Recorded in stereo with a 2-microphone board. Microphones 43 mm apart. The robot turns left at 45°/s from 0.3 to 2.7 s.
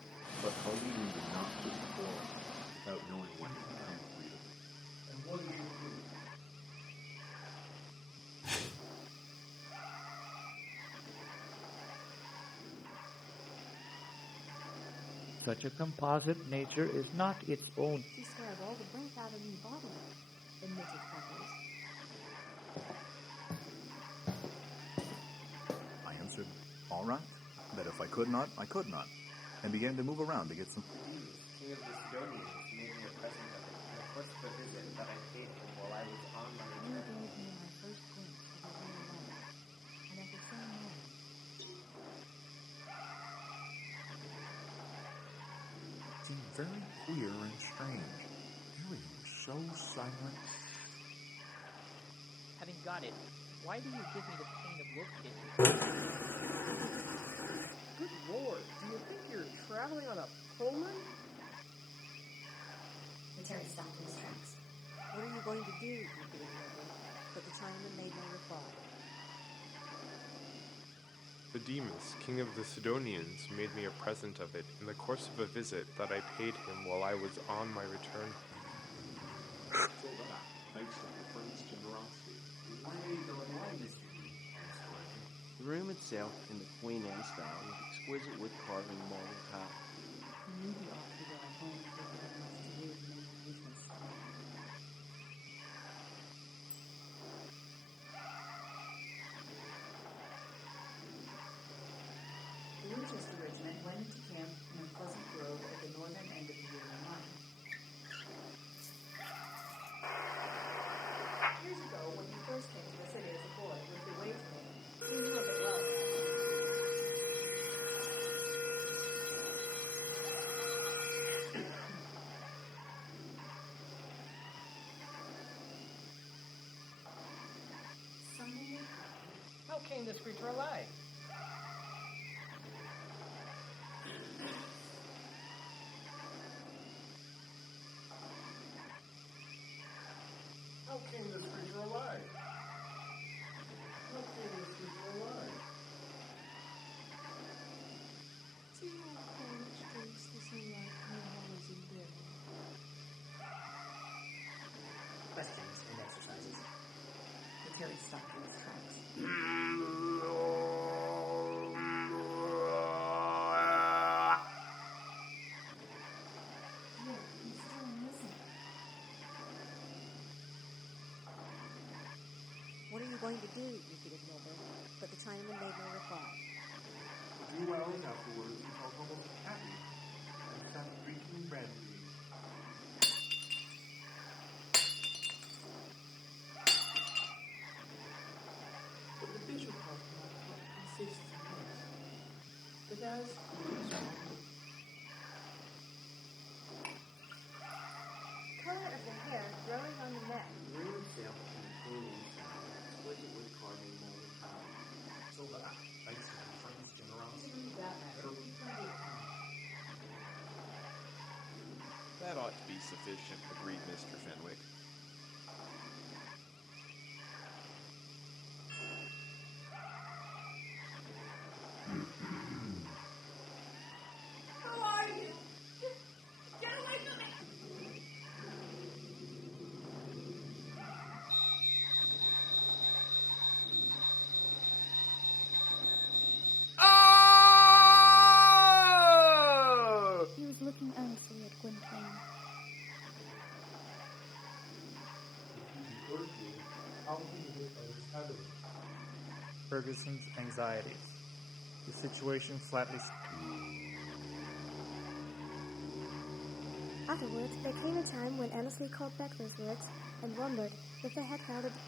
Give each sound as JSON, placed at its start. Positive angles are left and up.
{"t": 0.4, "sound": "a man speaking", "azimuth_deg": -45, "distance_m": 1.6}
{"t": 3.4, "sound": "a man speaking", "side_deg": 85, "distance_m": 8.0}
{"t": 8.4, "sound": "a whoosh", "side_deg": 15, "distance_m": 3.0}
{"t": 15.4, "sound": "a man speaking", "side_deg": -30, "distance_m": 0.5}
{"t": 18.1, "sound": "a woman speaking", "side_deg": -85, "distance_m": 1.0}
{"t": 22.8, "sound": "footsteps", "side_deg": 40, "distance_m": 2.5}
{"t": 26.1, "sound": "a man speaking", "side_deg": -65, "distance_m": 0.6}
{"t": 30.9, "sound": "a man speaking", "side_deg": 50, "distance_m": 4.0}
{"t": 36.8, "sound": "a woman speaking", "side_deg": 30, "distance_m": 1.5}
{"t": 41.6, "sound": "a cowbell", "side_deg": 75, "distance_m": 8.0}
{"t": 46.2, "sound": "a man speaking", "side_deg": 75, "distance_m": 1.0}
{"t": 50.4, "sound": "tearing paper", "side_deg": 20, "distance_m": 4.5}
{"t": 52.6, "sound": "a man speaking", "side_deg": -25, "distance_m": 0.7}
{"t": 55.6, "sound": "a drill", "side_deg": 60, "distance_m": 0.8}
{"t": 58.0, "sound": "a woman speaking", "side_deg": -60, "distance_m": 1.1}
{"t": 63.4, "sound": "a woman speaking", "side_deg": 65, "distance_m": 7.5}
{"t": 65.1, "sound": "a woman speaking", "side_deg": 65, "distance_m": 0.7}
{"t": 71.5, "sound": "a man speaking", "side_deg": 0, "distance_m": 0.6}
{"t": 78.5, "sound": "breathing", "side_deg": -80, "distance_m": 0.5}
{"t": 80.0, "sound": "a man speaking", "side_deg": -5, "distance_m": 2.0}
{"t": 82.6, "sound": "a man speaking", "side_deg": 70, "distance_m": 9.0}
{"t": 85.6, "sound": "a man speaking", "side_deg": 20, "distance_m": 0.9}
{"t": 90.5, "sound": "a woman speaking", "side_deg": -60, "distance_m": 2.5}
{"t": 96.7, "sound": "a bicycle bell", "side_deg": -50, "distance_m": 2.5}
{"t": 102.8, "sound": "a woman speaking", "side_deg": 85, "distance_m": 5.0}
{"t": 107.7, "sound": "a squeak", "side_deg": -10, "distance_m": 1.1}
{"t": 110.0, "sound": "an explosion", "side_deg": 70, "distance_m": 3.0}
{"t": 111.6, "sound": "a woman speaking", "side_deg": 80, "distance_m": 5.5}
{"t": 115.0, "sound": "an alarm", "side_deg": 45, "distance_m": 7.0}
{"t": 121.5, "sound": "a cough", "side_deg": 85, "distance_m": 6.5}
{"t": 128.2, "sound": "a woman speaking", "side_deg": 55, "distance_m": 6.0}
{"t": 129.7, "sound": "a man speaking", "side_deg": -25, "distance_m": 1.9}
{"t": 134.0, "sound": "throat clearing", "side_deg": 55, "distance_m": 9.0}
{"t": 140.9, "sound": "a man speaking", "side_deg": 50, "distance_m": 9.5}
{"t": 144.1, "sound": "a man speaking", "side_deg": 35, "distance_m": 7.5}
{"t": 148.7, "sound": "a woman speaking", "side_deg": 0, "distance_m": 2.5}
{"t": 155.4, "sound": "a man speaking", "side_deg": 75, "distance_m": 4.5}
{"t": 157.6, "sound": "a woman speaking", "side_deg": 60, "distance_m": 2.5}
{"t": 159.2, "sound": "singing", "side_deg": 40, "distance_m": 1.6}
{"t": 166.9, "sound": "a woman speaking", "side_deg": 65, "distance_m": 9.5}
{"t": 172.9, "sound": "a woman speaking", "side_deg": -70, "distance_m": 0.7}
{"t": 177.4, "sound": "a man speaking", "side_deg": -50, "distance_m": 3.5}
{"t": 183.0, "sound": "breaking glass", "side_deg": 15, "distance_m": 1.3}
{"t": 189.2, "sound": "a woman speaking", "side_deg": -5, "distance_m": 5.0}
{"t": 193.3, "sound": "a drawer", "side_deg": 20, "distance_m": 0.9}
{"t": 196.8, "sound": "a clink", "side_deg": 50, "distance_m": 3.5}
{"t": 198.6, "sound": "a woman speaking", "side_deg": -75, "distance_m": 3.0}
{"t": 200.7, "sound": "a man speaking", "side_deg": 45, "distance_m": 5.5}
{"t": 205.3, "sound": "a man speaking", "side_deg": 75, "distance_m": 7.0}
{"t": 207.3, "sound": "a man speaking", "side_deg": 70, "distance_m": 6.0}
{"t": 212.2, "sound": "a man speaking", "side_deg": 5, "distance_m": 1.0}
{"t": 218.7, "sound": "a chime", "side_deg": 45, "distance_m": 10.0}
{"t": 221.8, "sound": "throat clearing", "side_deg": 75, "distance_m": 7.0}
{"t": 224.6, "sound": "a shout", "side_deg": 50, "distance_m": 5.5}
{"t": 227.4, "sound": "a sliding door", "side_deg": 80, "distance_m": 10.0}
{"t": 231.3, "sound": "a fire alarm", "side_deg": 55, "distance_m": 2.0}
{"t": 236.8, "sound": "a scream", "side_deg": 40, "distance_m": 0.9}
{"t": 240.4, "sound": "a woman speaking", "side_deg": 30, "distance_m": 0.6}
{"t": 245.5, "sound": "a man speaking", "side_deg": 85, "distance_m": 9.0}
{"t": 249.7, "sound": "a man speaking", "side_deg": -80, "distance_m": 0.9}
{"t": 253.2, "sound": "singing", "side_deg": 15, "distance_m": 6.0}
{"t": 257.1, "sound": "a woman speaking", "side_deg": -60, "distance_m": 0.9}